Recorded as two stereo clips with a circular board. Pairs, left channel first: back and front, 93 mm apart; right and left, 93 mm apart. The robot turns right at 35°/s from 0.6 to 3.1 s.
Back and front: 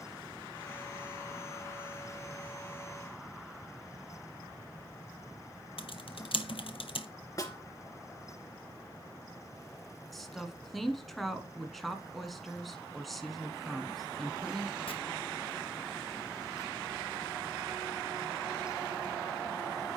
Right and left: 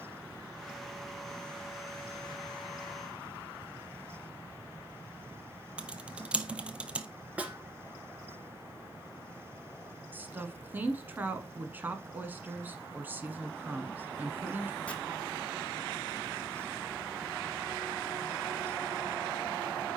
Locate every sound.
5.8 s typing on a keyboard: 165° left, 0.8 m
7.4 s a snare drum: 155° left, 1.8 m
10.1 s a woman speaking: 90° left, 1.1 m
14.9 s chopping: 165° right, 1.3 m